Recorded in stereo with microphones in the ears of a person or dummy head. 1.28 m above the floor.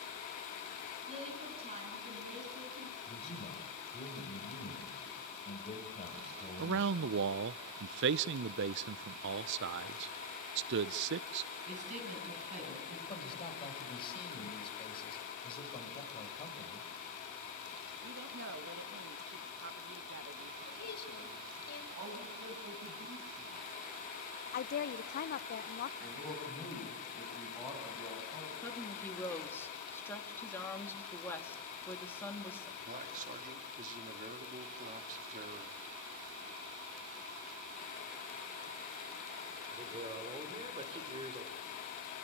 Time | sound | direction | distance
1.1 | a woman speaking | 30° right (ahead or behind) | 9.5 m
3.1 | a man speaking | 35° left (ahead or behind) | 6 m
6.6 | a man speaking | 60° right (ahead or behind) | 0.6 m
11.7 | a woman speaking | 35° right (ahead or behind) | 9.5 m
13.1 | a man speaking | 30° left (ahead or behind) | 7.5 m
18.0 | a woman speaking | 60° right (ahead or behind) | 1.6 m
20.6 | a woman speaking | 60° left (ahead or behind) | 6.5 m
21.9 | a man speaking | 65° right (ahead or behind) | 8.5 m
24.5 | a woman speaking | 50° left (ahead or behind) | 1.0 m
26.0 | a man speaking | 5° left (ahead or behind) | 9 m
28.6 | a woman speaking | 15° left (ahead or behind) | 3 m
32.8 | a man speaking | 40° right (ahead or behind) | 3 m
39.7 | a man speaking | 25° right (ahead or behind) | 4.5 m